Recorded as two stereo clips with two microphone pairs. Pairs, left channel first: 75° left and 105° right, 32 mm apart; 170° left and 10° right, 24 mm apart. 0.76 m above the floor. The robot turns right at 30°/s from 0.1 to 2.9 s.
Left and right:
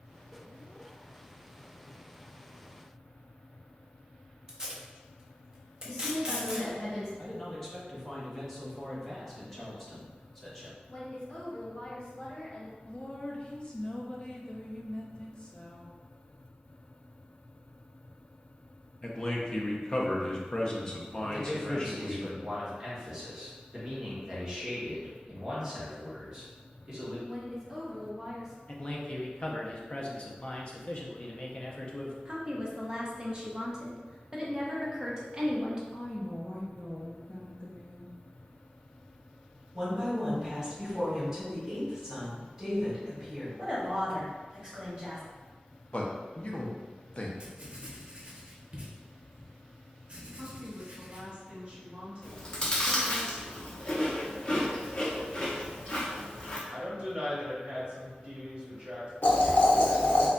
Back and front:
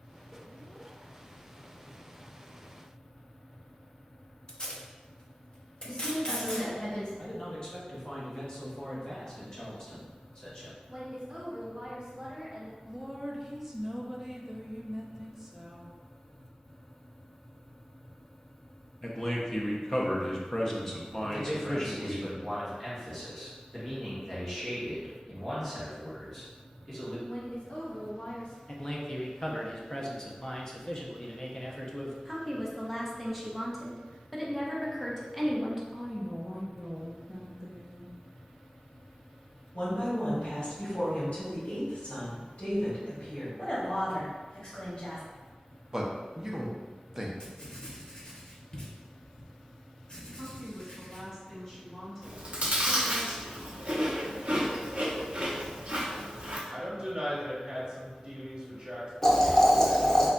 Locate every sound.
4.5 s tape being pulled: 160° right, 0.7 m
5.8 s a woman speaking: 175° right, 1.3 m
7.2 s a man speaking: 155° left, 0.9 m
10.9 s a woman speaking: 30° left, 0.9 m
12.8 s a woman speaking: 50° left, 0.5 m
19.0 s a man speaking: 120° left, 0.6 m
21.2 s a man speaking: 120° right, 1.1 m
27.3 s a woman speaking: straight behind, 0.7 m
28.7 s a man speaking: 115° left, 0.6 m
32.2 s a woman speaking: 100° right, 0.7 m
35.9 s a woman speaking: 90° left, 0.5 m
39.7 s a woman speaking: 175° right, 1.9 m
43.6 s a woman speaking: 160° right, 1.4 m
45.9 s a man speaking: 45° left, 0.6 m
47.4 s writing: 150° right, 0.7 m
50.4 s a woman speaking: 120° right, 1.3 m
52.2 s chewing: 15° left, 0.7 m
56.7 s a woman speaking: 55° right, 1.2 m
59.2 s boiling: 95° left, 0.7 m